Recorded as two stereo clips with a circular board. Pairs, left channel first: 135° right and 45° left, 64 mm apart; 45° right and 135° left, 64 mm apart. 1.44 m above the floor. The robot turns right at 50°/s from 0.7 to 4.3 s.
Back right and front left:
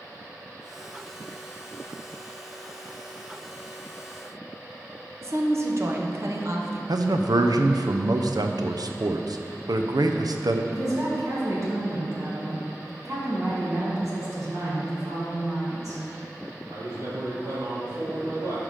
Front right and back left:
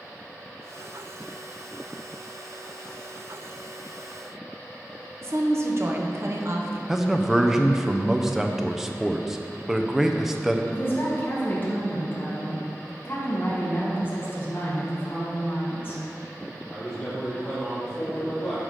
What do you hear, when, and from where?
5.2 s a woman speaking: 90° left, 1.0 m
6.9 s a man speaking: 50° left, 0.6 m
10.7 s a woman speaking: 10° left, 2.5 m
16.7 s a man speaking: 30° left, 3 m